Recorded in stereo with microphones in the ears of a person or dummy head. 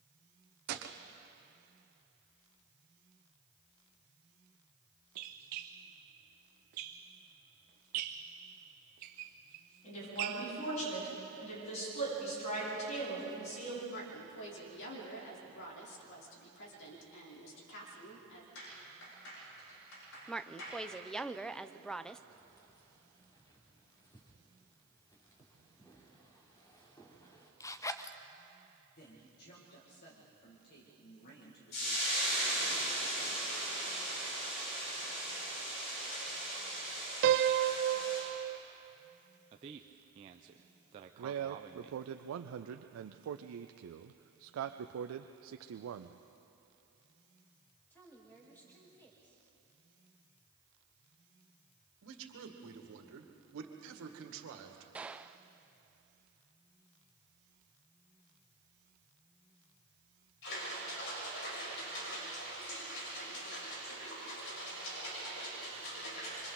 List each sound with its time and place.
0.7 s a gunshot: 55° right (ahead or behind), 1.2 m
5.2 s a squeak: 40° right (ahead or behind), 0.9 m
9.8 s a woman speaking: 40° left (ahead or behind), 10 m
13.9 s a woman speaking: 65° left (ahead or behind), 4 m
18.6 s a clap: 75° left (ahead or behind), 8.5 m
20.3 s a woman speaking: 5° left (ahead or behind), 0.6 m
22.3 s keys jangling: 20° left (ahead or behind), 3 m
27.6 s a zipper: 15° left (ahead or behind), 0.7 m
28.9 s a man speaking: 55° left (ahead or behind), 2 m
31.7 s frying: 65° left (ahead or behind), 10 m
37.2 s a piano: 65° right (ahead or behind), 0.6 m
39.5 s a man speaking: 25° right (ahead or behind), 0.6 m
41.2 s a man speaking: 85° right, 0.7 m
47.9 s a woman speaking: 10° left (ahead or behind), 5 m
52.0 s a man speaking: 75° right (ahead or behind), 2 m
55.0 s a gunshot: 5° right (ahead or behind), 0.5 m
60.4 s a splash: 60° left (ahead or behind), 7 m